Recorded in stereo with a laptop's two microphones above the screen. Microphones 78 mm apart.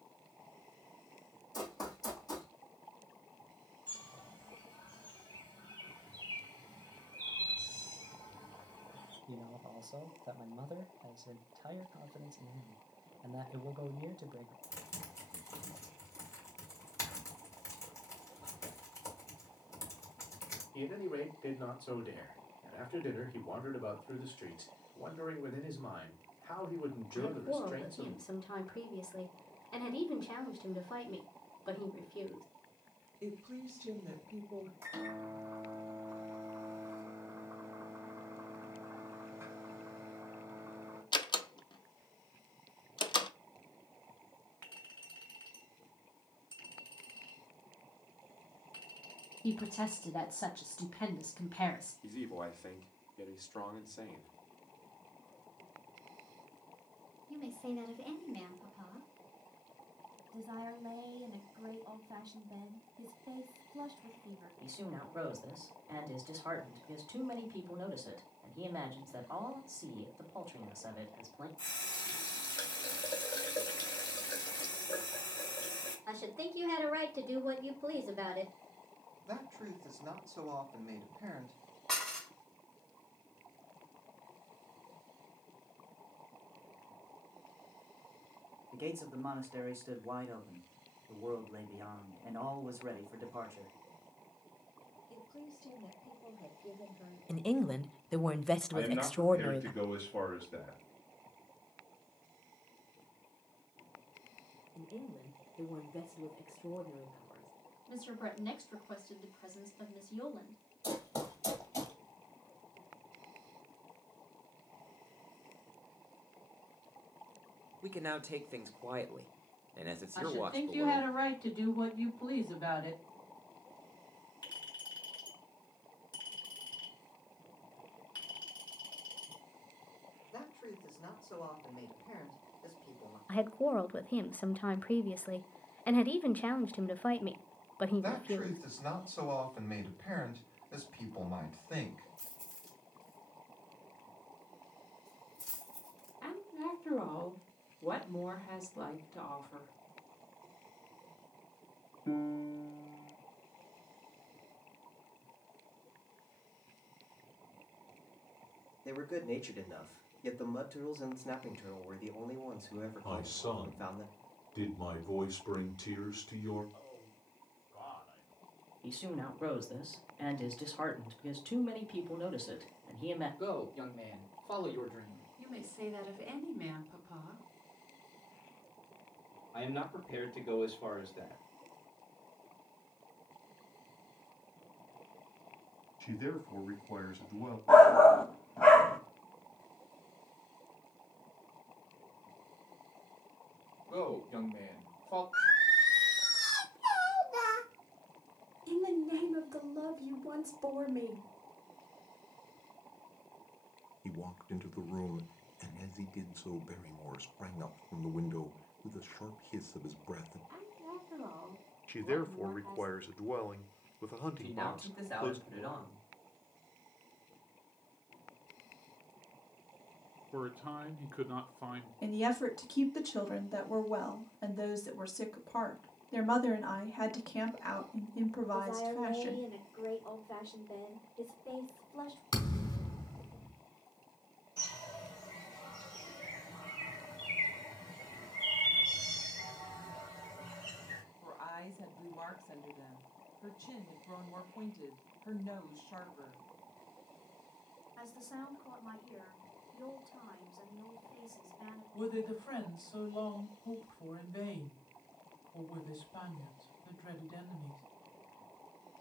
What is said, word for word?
You know also that my mother has entire confidence in me, and that it will go near to break. He at any rate did not so dare, and after dinner he wandered about through the streets, wondering within his mind how he would endure the restraints of him some time previously, and had even challenged him to fight me, but he refused. It pleased him that people... He protested at such a stupendous comparison. He's evil, I think, yet he's strong and sane. You may say that of any man, Papa. Desire lay in a great old-fashioned bed, his face flushed with fever. He soon outgrows this, and is disheartened because too many people notice it, and he imagines that all see the paltriness of it as plain. I should think you had a right to do what you please about it. That truth is not so often made apparent. The gates of the monastery stood wide open. The world lay beyond, and all was ready for departure. It pleased him that people had given her... In England, they were invested with extraordinary... I am not prepared to go as far as that. In England, they were invested with extraordinary powers. Mister Brett next requested the presence of Miss Yoland. We can now take things quietly, and as it's your watch, I should think you had a right to do what you please about it. That truth is not so often made apparent as people. I had quarreled with him some time previously, and had even challenged him to fight me. But he that refused. Truth is not so often made apparent as people might think. And after all, what more has life to offer? They were good-natured enough, yet the mud turtles and the snapping turtle were the only ones who ever my son, found them. Did my voice bring tears to your... He soon outgrows this, and is disheartened because too many people notice it, and he ima- Go, young man, follow your dream. You may say that of any man, Papa. I am not prepared to go as far as that. She therefore requires a dwelling. Go, young man, follow... In the name of the love you once bore me. He walked into the room, and as he did so, Barrymore sprang up from the window with a sharp hiss of his breath. And after all, she therefore requires a dwelling with a hunting box. Now keep this out and put it on. For a time he could not find... In the effort to keep the children that were well and those that were sick apart, their mother and I had to camp out in improvised Desire fashion. Lay in a great old-fashioned bed, his face flushed. Her eyes had blue marks under them. Her chin had grown more pointed, her nose sharper. As the sound caught my ear, the old times and the old faces vanished. Were they the friends so long hoped for in vain? Or were the Spaniards the dreaded enemies?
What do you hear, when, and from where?
1.5 s running footsteps: 55° left (ahead or behind), 2.5 m
3.9 s a bird: 75° left (ahead or behind), 4 m
9.3 s a man speaking: 60° right (ahead or behind), 0.8 m
14.6 s typing on a keyboard: 40° left (ahead or behind), 1.7 m
20.7 s a man speaking: 75° left (ahead or behind), 3 m
27.1 s a woman speaking: 65° left (ahead or behind), 2.5 m
33.2 s a woman speaking: 20° right (ahead or behind), 1.7 m
34.8 s a microwave: 25° right (ahead or behind), 1.9 m
41.1 s a door slam: 80° left, 0.5 m
44.6 s a clink: 80° left, 4 m
49.4 s a woman speaking: 45° left (ahead or behind), 1.0 m
52.0 s a man speaking: 60° left (ahead or behind), 1.1 m
57.3 s a woman speaking: 5° left (ahead or behind), 1.3 m
60.3 s a woman speaking: 55° right (ahead or behind), 1.2 m
64.6 s a woman speaking: 35° right (ahead or behind), 1.7 m
71.6 s a running tap: 70° left (ahead or behind), 1.8 m
76.1 s a woman speaking: 30° right (ahead or behind), 1.5 m
79.3 s a man speaking: 40° right (ahead or behind), 1.0 m
81.9 s dishes clattering: 5° left (ahead or behind), 1.0 m
88.7 s a man speaking: 30° right (ahead or behind), 1.2 m
95.1 s a woman speaking: 65° left (ahead or behind), 2.5 m
97.3 s a woman speaking: 5° left (ahead or behind), 0.6 m
98.7 s a man speaking: 35° left (ahead or behind), 1.4 m
104.8 s a woman speaking: 40° left (ahead or behind), 0.9 m
107.9 s a woman speaking: 65° left (ahead or behind), 2 m
110.8 s running footsteps: 55° left (ahead or behind), 1.8 m; by 112.0 s 40° left (ahead or behind), 1.3 m
117.8 s a man speaking: 30° right (ahead or behind), 0.6 m
120.2 s a woman speaking: 75° left (ahead or behind), 4 m
124.4 s a clink: 85° left, 3 m
130.3 s a man speaking: 80° left, 3.5 m
133.3 s a woman speaking: 20° left (ahead or behind), 0.5 m
138.0 s a man speaking: 25° left (ahead or behind), 2.5 m
142.2 s keys jangling: 5° left (ahead or behind), 1.9 m
146.2 s a woman speaking: 45° left (ahead or behind), 1.5 m
152.1 s a piano: 65° left (ahead or behind), 3 m
158.8 s a man speaking: 35° left (ahead or behind), 1.3 m
163.0 s a man speaking: 70° left (ahead or behind), 3.5 m
166.7 s a man speaking: 75° left (ahead or behind), 4 m
168.8 s a woman speaking: 10° left (ahead or behind), 1.6 m
173.4 s a man speaking: 65° left (ahead or behind), 2.5 m
175.4 s a woman speaking: 15° right (ahead or behind), 2 m
179.5 s a man speaking: 70° left (ahead or behind), 3.5 m
186.0 s a man speaking: 70° left (ahead or behind), 2.5 m
187.7 s a shout: 35° left (ahead or behind), 0.8 m
193.9 s a man speaking: 85° left, 3 m
195.3 s singing: 50° left (ahead or behind), 2.0 m
198.7 s a woman speaking: 45° right (ahead or behind), 1.5 m
204.0 s a man speaking: 35° left (ahead or behind), 0.7 m
210.5 s a woman speaking: 25° right (ahead or behind), 1.6 m
211.9 s a man speaking: 25° left (ahead or behind), 0.6 m
214.4 s a man speaking: 45° left (ahead or behind), 3 m
220.3 s a man speaking: 20° right (ahead or behind), 0.5 m
222.0 s a woman speaking: 50° left (ahead or behind), 1.3 m
228.5 s a woman speaking: 75° left (ahead or behind), 3.5 m
232.3 s a thud: 70° left (ahead or behind), 3.5 m
234.6 s a bird: 60° left (ahead or behind), 3 m
241.2 s a woman speaking: 50° left (ahead or behind), 1.5 m
248.0 s a woman speaking: 60° left (ahead or behind), 2.5 m
251.9 s a woman speaking: 75° left (ahead or behind), 3.5 m